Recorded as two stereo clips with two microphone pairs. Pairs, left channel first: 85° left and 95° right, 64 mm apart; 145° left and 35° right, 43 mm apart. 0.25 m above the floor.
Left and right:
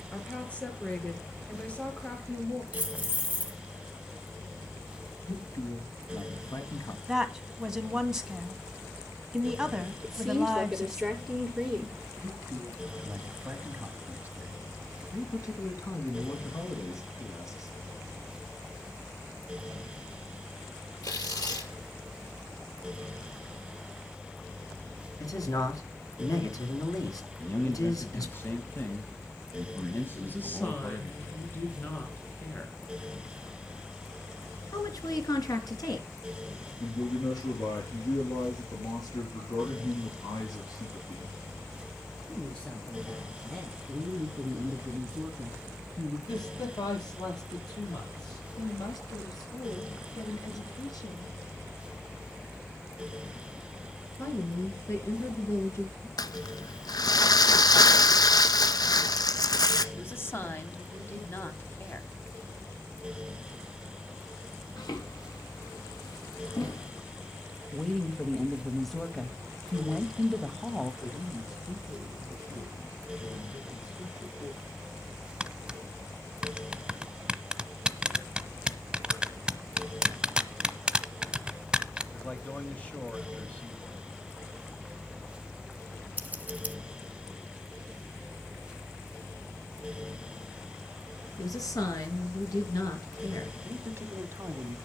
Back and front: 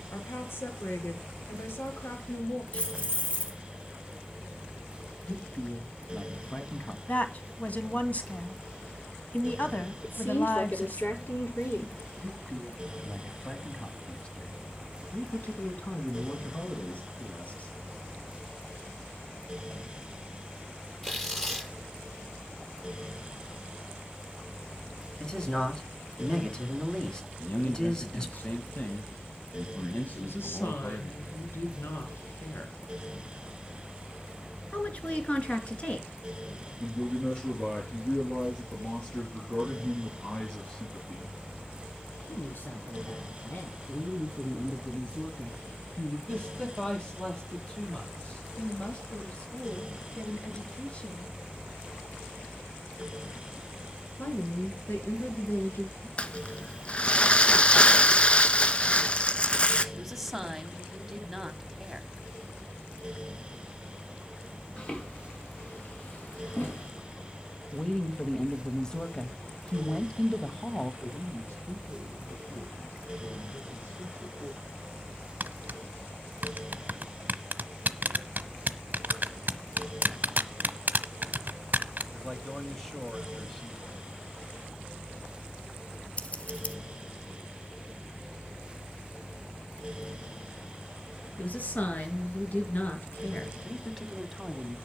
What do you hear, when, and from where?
0.1 s a woman speaking: 155° left, 4 m
2.7 s keys jangling: 160° right, 1.7 m
5.3 s a man speaking: 90° left, 1.7 m
7.1 s a woman speaking: 175° right, 1.9 m
10.0 s a woman speaking: 175° left, 4.5 m
12.2 s a man speaking: 155° right, 1.9 m
15.1 s a man speaking: 100° left, 2.5 m
21.0 s tearing paper: 65° left, 7 m
25.2 s a man speaking: 75° left, 3.5 m
27.4 s a man speaking: 125° left, 1.4 m
30.1 s a woman speaking: 140° left, 3.5 m
34.7 s a woman speaking: 90° left, 3 m
36.8 s a man speaking: 85° left, 4.5 m
42.3 s a woman speaking: 165° left, 4 m
43.9 s a woman speaking: 175° right, 2.5 m
46.3 s a man speaking: 80° left, 6 m
48.6 s a woman speaking: 85° left, 4 m
54.2 s a woman speaking: 125° left, 3.5 m
56.2 s crumpling: 85° left, 0.9 m
60.0 s a woman speaking: 55° left, 1.4 m
64.8 s footsteps: 85° left, 3 m; by 66.9 s 95° left, 5.5 m
67.7 s a woman speaking: 160° left, 1.0 m
71.0 s a man speaking: 110° left, 5 m
75.4 s tapping: 25° right, 0.9 m
82.1 s a man speaking: 85° left, 1.5 m
86.2 s scissors: 160° right, 1.1 m
91.4 s a woman speaking: 100° left, 4.5 m
93.7 s a man speaking: 125° right, 1.3 m